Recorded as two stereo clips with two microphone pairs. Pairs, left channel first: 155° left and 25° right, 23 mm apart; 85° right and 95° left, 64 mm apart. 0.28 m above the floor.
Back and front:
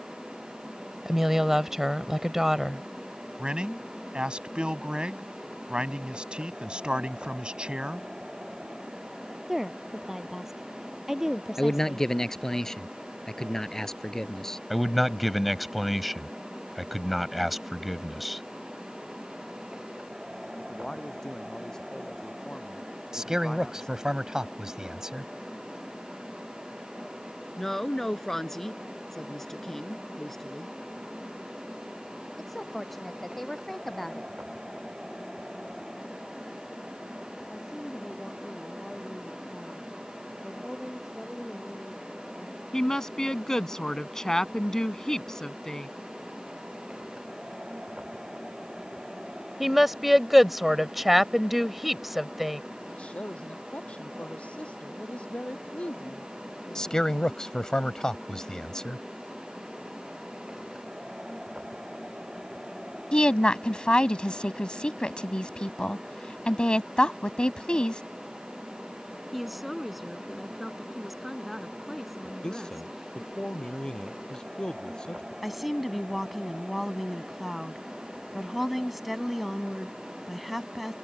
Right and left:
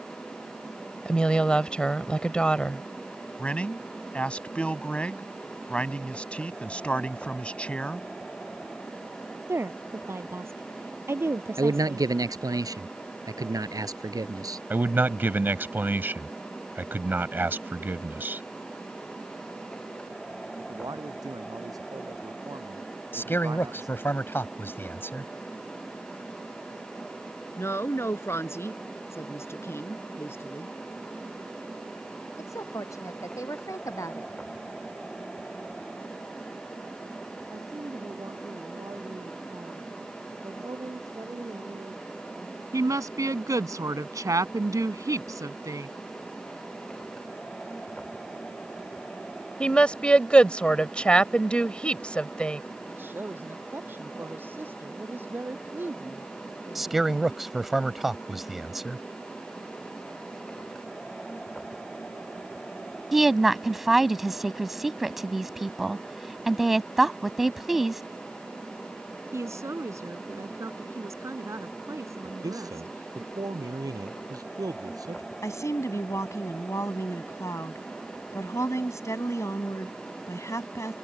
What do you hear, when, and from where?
1.1 s a woman speaking: 45° right
3.4 s a man speaking: 20° right
9.5 s a woman speaking: 45° left
11.6 s a man speaking: 85° left
14.7 s a man speaking: 55° left
20.6 s a man speaking: 90° left
23.1 s a man speaking: 60° right
27.6 s a woman speaking: 130° right
32.4 s a woman speaking: 125° right
37.5 s a woman speaking: 60° left
42.7 s a woman speaking: 95° left
49.6 s a woman speaking: 80° right
52.9 s a woman speaking: 150° left
56.8 s a man speaking: straight behind
63.1 s a woman speaking: straight behind
69.3 s a woman speaking: 60° left
72.2 s a man speaking: 105° left
75.4 s a woman speaking: 105° right